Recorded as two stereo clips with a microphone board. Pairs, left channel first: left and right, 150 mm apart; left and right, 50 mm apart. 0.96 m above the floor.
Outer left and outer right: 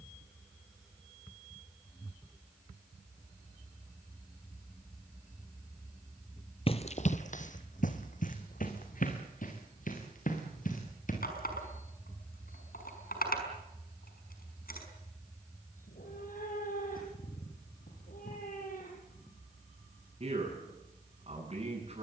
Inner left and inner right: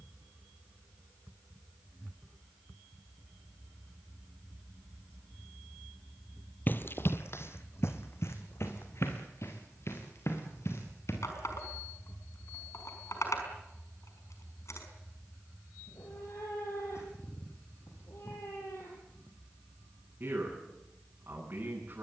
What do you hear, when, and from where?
6.7 s running footsteps: 40° left (ahead or behind), 1.1 m; by 11.1 s 60° left (ahead or behind), 7 m
11.2 s a running tap: 80° left, 5 m
15.8 s a cat meowing: 70° left (ahead or behind), 7 m
20.2 s a man speaking: 45° right (ahead or behind), 9 m